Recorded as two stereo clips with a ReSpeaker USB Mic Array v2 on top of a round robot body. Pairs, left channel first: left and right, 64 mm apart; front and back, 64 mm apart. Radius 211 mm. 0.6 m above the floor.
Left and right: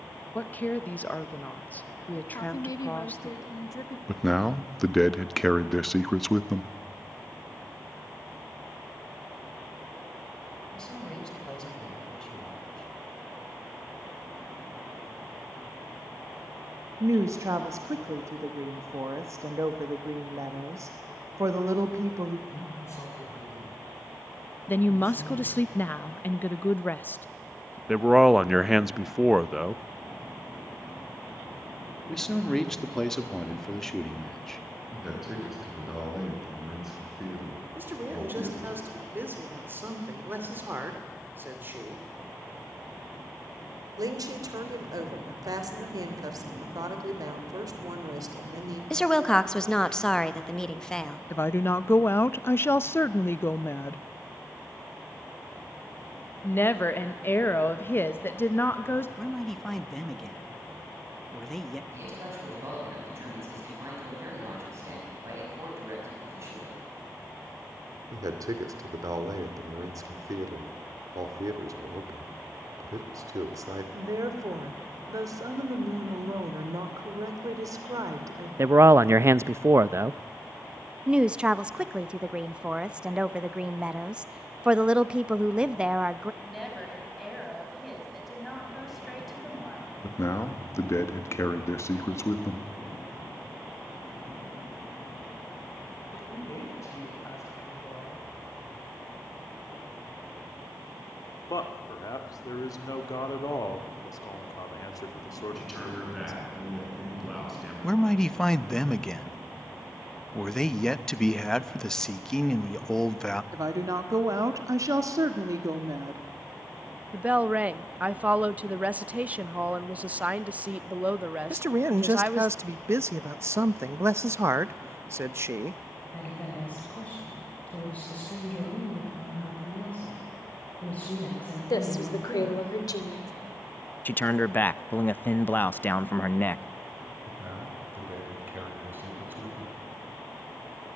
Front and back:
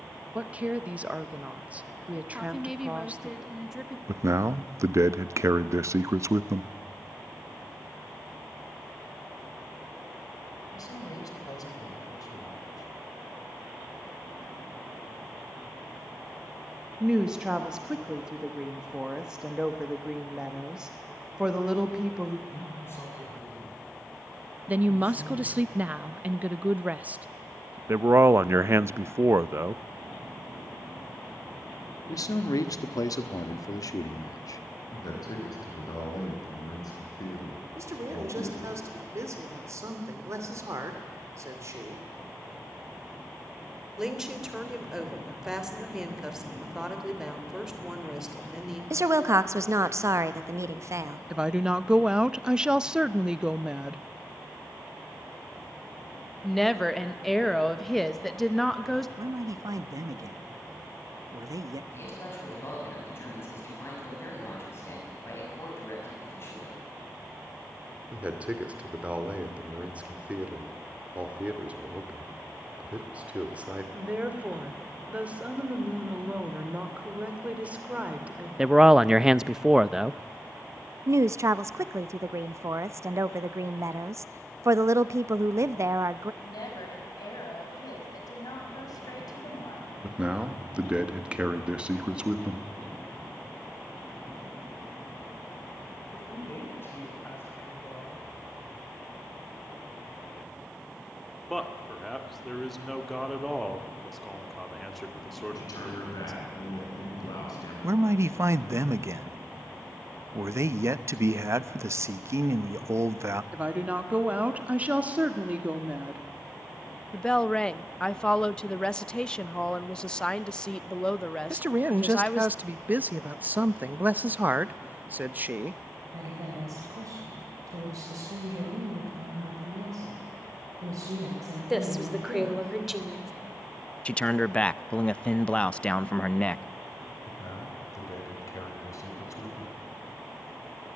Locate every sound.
0.3 s a woman speaking: 130° left, 1.1 m
2.3 s a woman speaking: 100° left, 1.6 m
4.1 s a man speaking: 175° left, 0.9 m
10.7 s a man speaking: 10° left, 4.5 m
17.0 s a woman speaking: 105° right, 1.4 m
22.5 s a man speaking: 50° left, 7 m
24.7 s a woman speaking: 130° left, 0.7 m
27.9 s a man speaking: 175° right, 0.6 m
32.1 s a man speaking: 5° left, 1.6 m
34.9 s a man speaking: 5° right, 8 m
37.8 s a man speaking: 145° right, 3 m
44.0 s a woman speaking: 100° right, 3 m
48.9 s a woman speaking: 165° left, 1.3 m
51.3 s a woman speaking: 110° left, 0.8 m
56.4 s a woman speaking: 85° left, 1.3 m
59.2 s a man speaking: 175° left, 1.0 m
61.9 s a man speaking: 45° right, 6.5 m
68.1 s a man speaking: 110° right, 2.5 m
73.9 s a woman speaking: 110° right, 2.5 m
78.6 s a man speaking: 105° right, 0.6 m
81.1 s a woman speaking: 160° right, 0.8 m
86.4 s a woman speaking: straight ahead, 5.5 m
90.0 s a man speaking: 115° left, 1.7 m
96.1 s a woman speaking: 55° left, 4 m
101.5 s a man speaking: 90° left, 2.5 m
105.5 s a man speaking: straight ahead, 8 m
107.8 s a man speaking: 170° left, 1.0 m
113.5 s a woman speaking: 115° right, 1.8 m
117.1 s a woman speaking: 60° right, 0.7 m
121.5 s a man speaking: 125° right, 0.7 m
126.1 s a woman speaking: 155° left, 3.5 m
131.7 s a woman speaking: 95° left, 2.5 m
134.1 s a man speaking: 60° left, 0.6 m
137.2 s a man speaking: 30° right, 4 m